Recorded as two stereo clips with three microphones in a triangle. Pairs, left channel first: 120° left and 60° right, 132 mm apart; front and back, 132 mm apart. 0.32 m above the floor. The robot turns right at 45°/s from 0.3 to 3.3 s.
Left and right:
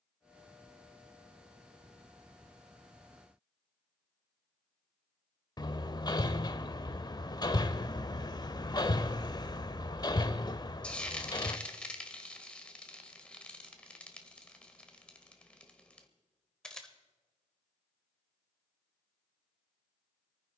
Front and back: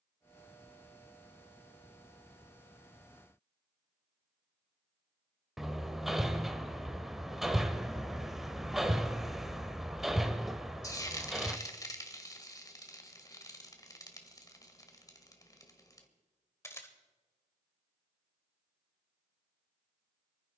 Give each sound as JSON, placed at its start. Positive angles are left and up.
{"t": 5.6, "sound": "hammering", "azimuth_deg": 95, "distance_m": 0.7}
{"t": 10.8, "sound": "frying", "azimuth_deg": 45, "distance_m": 1.2}
{"t": 16.6, "sound": "a camera shutter", "azimuth_deg": 45, "distance_m": 1.2}